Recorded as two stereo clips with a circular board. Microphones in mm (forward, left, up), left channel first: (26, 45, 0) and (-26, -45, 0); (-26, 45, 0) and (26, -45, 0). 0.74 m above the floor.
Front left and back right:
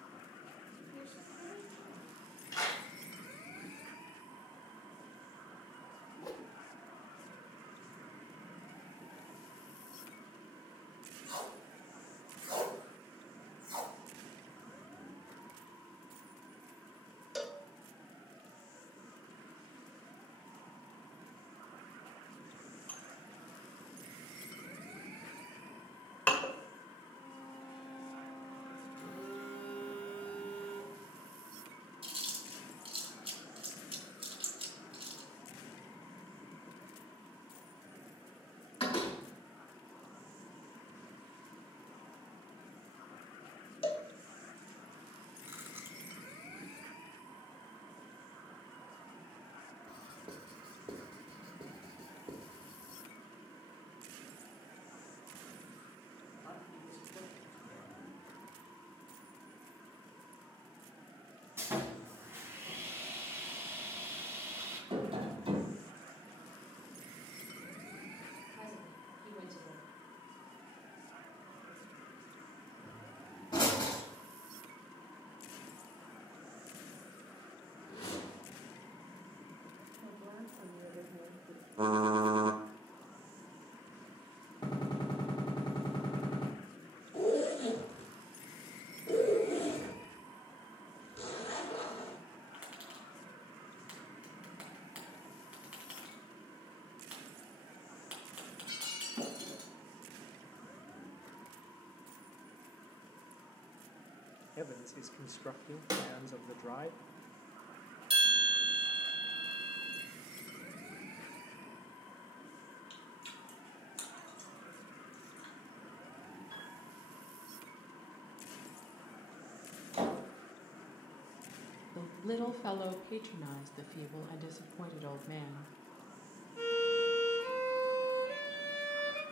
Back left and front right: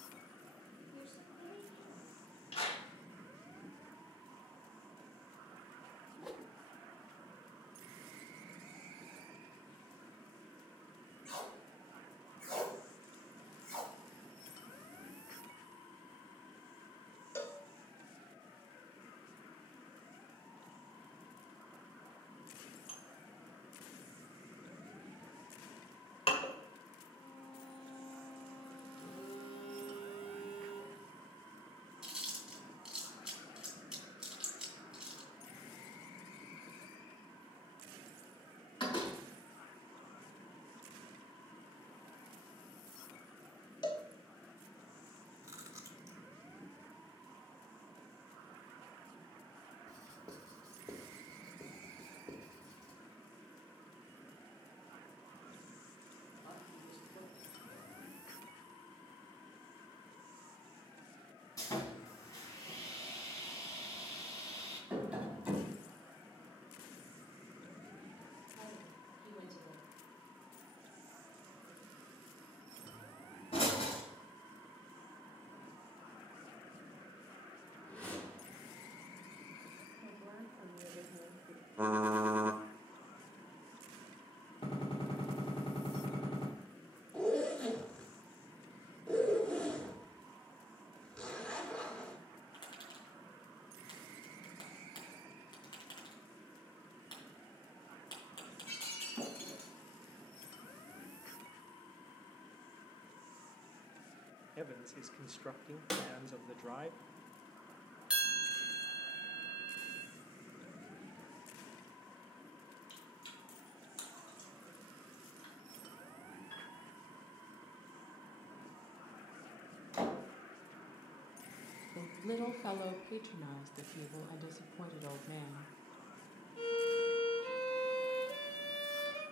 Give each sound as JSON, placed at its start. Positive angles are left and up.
{"t": 0.9, "sound": "a woman speaking", "azimuth_deg": 135, "distance_m": 2.5}
{"t": 2.5, "sound": "a clap", "azimuth_deg": 115, "distance_m": 1.5}
{"t": 6.2, "sound": "a whoosh", "azimuth_deg": 25, "distance_m": 0.7}
{"t": 11.2, "sound": "tape being pulled", "azimuth_deg": -160, "distance_m": 4.0}
{"t": 17.4, "sound": "a cowbell", "azimuth_deg": 155, "distance_m": 0.6}
{"t": 22.9, "sound": "dishes clattering", "azimuth_deg": 135, "distance_m": 1.9}
{"t": 27.1, "sound": "a violin", "azimuth_deg": 105, "distance_m": 0.7}
{"t": 29.0, "sound": "a phone buzzing", "azimuth_deg": 135, "distance_m": 1.8}
{"t": 32.0, "sound": "chewing", "azimuth_deg": -145, "distance_m": 3.0}
{"t": 38.8, "sound": "a door slam", "azimuth_deg": 90, "distance_m": 3.5}
{"t": 43.8, "sound": "a cowbell", "azimuth_deg": 85, "distance_m": 1.0}
{"t": 45.4, "sound": "chewing", "azimuth_deg": -80, "distance_m": 1.1}
{"t": 49.9, "sound": "writing", "azimuth_deg": -110, "distance_m": 1.5}
{"t": 56.4, "sound": "a man speaking", "azimuth_deg": 130, "distance_m": 2.5}
{"t": 61.6, "sound": "sawing", "azimuth_deg": 175, "distance_m": 2.5}
{"t": 64.9, "sound": "tapping", "azimuth_deg": -140, "distance_m": 2.5}
{"t": 68.6, "sound": "a woman speaking", "azimuth_deg": 170, "distance_m": 3.0}
{"t": 72.8, "sound": "a pop", "azimuth_deg": 105, "distance_m": 4.0}
{"t": 77.9, "sound": "a whoosh", "azimuth_deg": 45, "distance_m": 1.9}
{"t": 80.0, "sound": "a woman speaking", "azimuth_deg": -115, "distance_m": 1.2}
{"t": 81.8, "sound": "typing on a keyboard", "azimuth_deg": -125, "distance_m": 0.6}
{"t": 84.6, "sound": "a gunshot", "azimuth_deg": 100, "distance_m": 1.9}
{"t": 87.1, "sound": "a zipper", "azimuth_deg": 40, "distance_m": 1.1}
{"t": 92.5, "sound": "tapping", "azimuth_deg": 165, "distance_m": 3.0}
{"t": 98.7, "sound": "breaking glass", "azimuth_deg": -165, "distance_m": 4.5}
{"t": 104.6, "sound": "a man speaking", "azimuth_deg": 20, "distance_m": 0.5}
{"t": 105.9, "sound": "a snare drum", "azimuth_deg": -150, "distance_m": 1.6}
{"t": 108.1, "sound": "a bell", "azimuth_deg": -140, "distance_m": 2.0}
{"t": 112.9, "sound": "chewing", "azimuth_deg": 85, "distance_m": 2.5}
{"t": 116.5, "sound": "a piano", "azimuth_deg": -170, "distance_m": 4.0}
{"t": 119.9, "sound": "a door slam", "azimuth_deg": -125, "distance_m": 3.0}
{"t": 122.0, "sound": "a woman speaking", "azimuth_deg": 90, "distance_m": 0.8}
{"t": 126.6, "sound": "a violin", "azimuth_deg": 125, "distance_m": 1.6}